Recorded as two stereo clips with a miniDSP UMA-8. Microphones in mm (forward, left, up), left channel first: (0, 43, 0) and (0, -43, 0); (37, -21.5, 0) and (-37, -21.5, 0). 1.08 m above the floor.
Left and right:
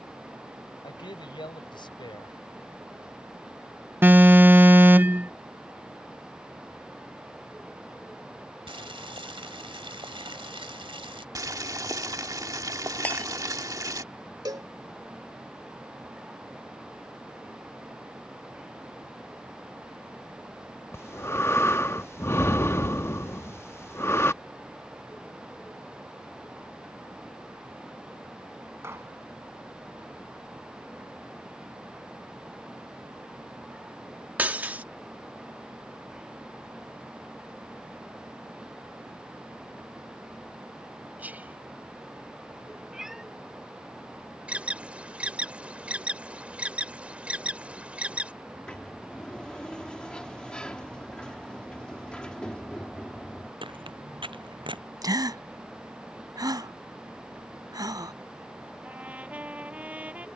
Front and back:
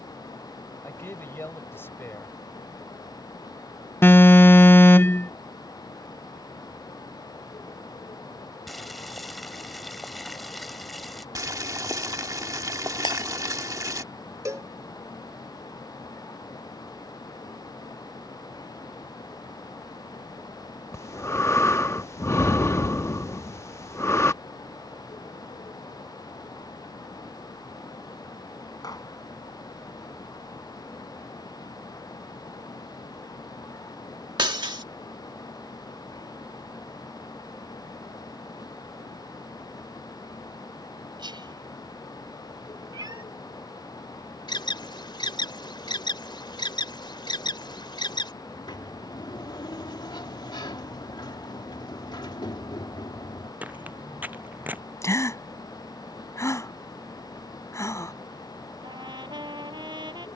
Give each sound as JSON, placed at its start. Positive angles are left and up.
{"t": 0.8, "sound": "a man speaking", "azimuth_deg": 60}
{"t": 4.0, "sound": "an alarm", "azimuth_deg": -40}
{"t": 8.7, "sound": "boiling", "azimuth_deg": -90}
{"t": 11.3, "sound": "boiling", "azimuth_deg": -140}
{"t": 13.0, "sound": "breaking glass", "azimuth_deg": 15}
{"t": 14.4, "sound": "a cowbell", "azimuth_deg": -135}
{"t": 20.9, "sound": "breathing", "azimuth_deg": 35}
{"t": 28.8, "sound": "a gunshot", "azimuth_deg": -30}
{"t": 34.4, "sound": "breaking glass", "azimuth_deg": -165}
{"t": 41.2, "sound": "whispering", "azimuth_deg": -165}
{"t": 42.9, "sound": "a cat meowing", "azimuth_deg": -175}
{"t": 44.5, "sound": "an alarm", "azimuth_deg": -15}
{"t": 48.5, "sound": "a sliding door", "azimuth_deg": 10}
{"t": 53.6, "sound": "footsteps", "azimuth_deg": -110}
{"t": 55.0, "sound": "a gasp", "azimuth_deg": -50}
{"t": 58.8, "sound": "a trumpet", "azimuth_deg": -165}